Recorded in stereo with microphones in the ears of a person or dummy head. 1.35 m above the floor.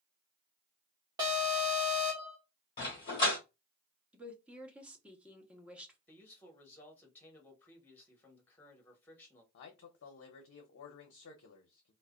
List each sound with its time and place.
1.2 s an alarm: 20° right (ahead or behind), 0.7 m
2.8 s a dog barking: 30° left (ahead or behind), 1.0 m
4.1 s a woman speaking: 10° right (ahead or behind), 0.9 m
6.1 s a man speaking: 10° left (ahead or behind), 1.2 m
9.5 s a man speaking: 65° left (ahead or behind), 0.7 m